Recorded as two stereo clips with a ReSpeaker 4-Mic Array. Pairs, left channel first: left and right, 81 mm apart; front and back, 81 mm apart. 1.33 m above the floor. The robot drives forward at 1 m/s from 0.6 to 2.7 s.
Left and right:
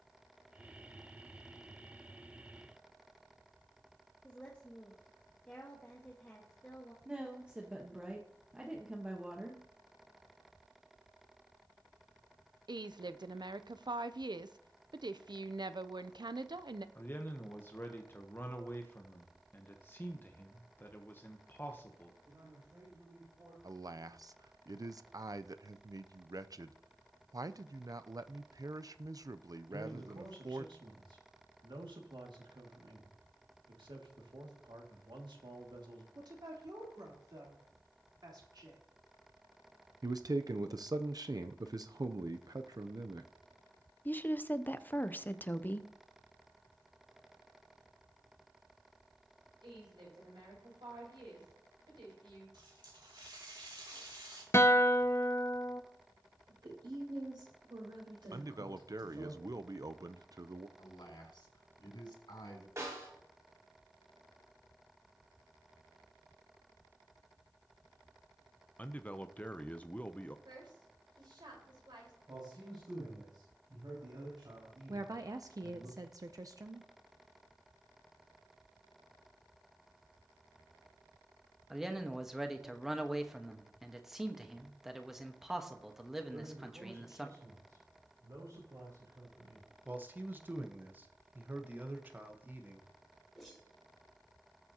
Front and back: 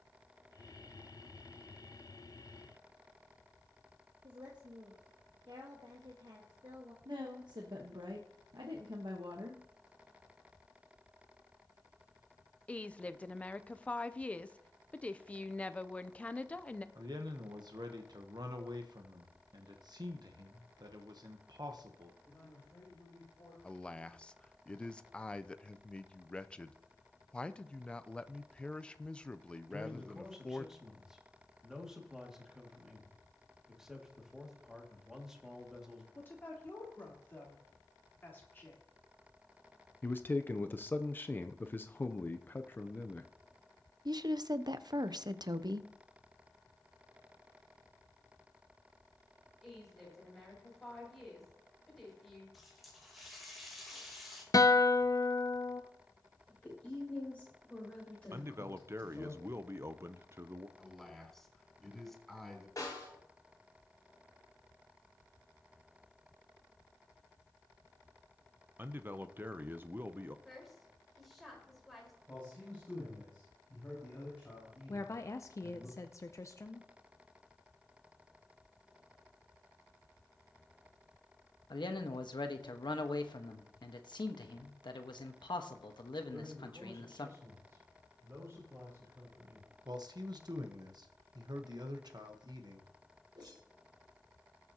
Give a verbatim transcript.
His lips moved. Darrell bent his head, still watching. "No," said Button-Bright. "I didn't come by water." "He's lived in America five years, but if you never were in Canada I ne-" Olenin was ready to run away from him, and it seemed to him that it was impossible. "Alas, it is I that have made you wretched. Why did you not let me perish miserably rather than afford..." During the course of six months, no supplies had come from England, except the fourth part of one small vessel. "What about your grub, though?" asked Jane. He was taken with a sudden shame of his homely patronymic. "You should have said that first," said Toby. "He's lived in America five years, but if you..." The evenings were rather than undeveloped areas will be opened to the... Alas, it is I that... Undeveloped areas will be... First, he shot the splice... While Steve was doing this, he heard the other child... "Whereby ask ye it," said Sir Tristram. Olenin was ready to run away from them, and it seemed to him that it was impossible to live in this country in some... No supplies had come from England. Whilst he was doing this, he heard the other child eating...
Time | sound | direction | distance
4.2 | a woman speaking | 165° left | 1.5 m
7.0 | a woman speaking | 165° right | 1.2 m
12.7 | a woman speaking | 75° right | 0.5 m
16.9 | a man speaking | 155° left | 1.0 m
22.2 | a man speaking | 50° right | 6 m
23.6 | a man speaking | 75° right | 0.5 m
29.7 | a man speaking | 100° right | 2 m
36.1 | a woman speaking | 60° right | 3.5 m
40.0 | a man speaking | 60° right | 0.6 m
44.0 | a woman speaking | 155° left | 0.6 m
49.6 | a woman speaking | 85° right | 7 m
52.5 | a running tap | 95° right | 3.5 m
54.5 | a guitar | 35° left | 0.6 m
56.5 | a woman speaking | 75° right | 6.5 m
58.3 | a man speaking | 125° right | 0.6 m
60.8 | a man speaking | 85° left | 3.5 m
62.8 | a snare drum | 45° right | 6 m
68.8 | a man speaking | 145° left | 0.6 m
70.5 | a woman speaking | 90° right | 4.5 m
72.3 | a man speaking | 70° right | 7 m
74.9 | a woman speaking | 50° right | 0.5 m
81.7 | a man speaking | 5° right | 1.2 m
86.3 | a man speaking | 125° right | 3 m
89.8 | a man speaking | 155° right | 1.1 m
93.3 | a whoosh | 175° left | 4.5 m